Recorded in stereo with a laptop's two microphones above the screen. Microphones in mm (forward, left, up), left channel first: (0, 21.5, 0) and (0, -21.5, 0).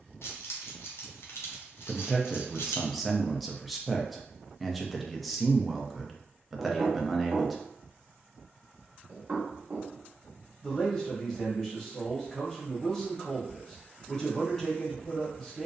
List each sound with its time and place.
0.2 s keys jangling: 70° left (ahead or behind), 0.6 m
1.9 s a man speaking: centre (ahead or behind), 0.6 m
6.6 s knocking: 40° right (ahead or behind), 0.8 m
10.6 s a man speaking: 5° left (ahead or behind), 0.8 m